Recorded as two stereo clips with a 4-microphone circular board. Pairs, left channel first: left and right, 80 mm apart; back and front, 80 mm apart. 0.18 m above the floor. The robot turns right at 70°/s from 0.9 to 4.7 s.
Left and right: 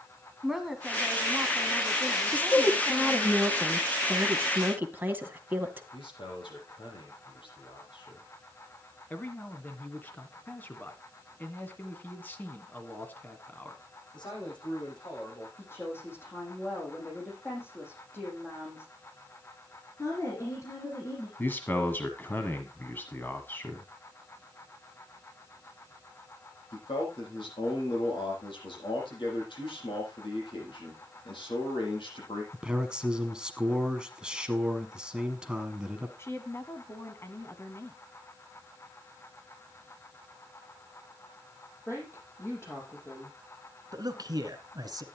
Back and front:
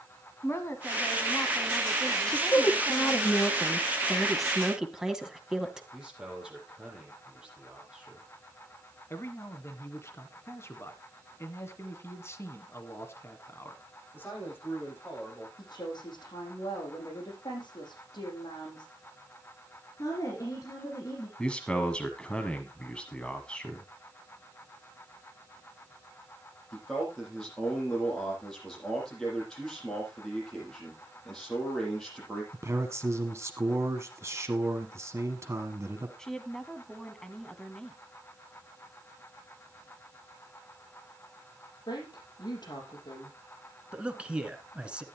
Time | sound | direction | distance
0.4 | a woman speaking | 175° right | 1.4 m
2.3 | a woman speaking | 120° left | 1.0 m
5.9 | a man speaking | 80° left | 5.5 m
9.1 | a man speaking | 145° left | 1.5 m
14.1 | a man speaking | 115° left | 8 m
15.6 | a woman speaking | 150° left | 7 m
20.0 | a woman speaking | 140° left | 3.5 m
21.4 | a man speaking | 115° left | 1.3 m
26.7 | a man speaking | 100° left | 8 m
32.5 | a man speaking | 15° right | 1.2 m
36.2 | a woman speaking | 100° left | 1.2 m
41.9 | a woman speaking | 150° left | 5.5 m
43.9 | a man speaking | 75° right | 1.9 m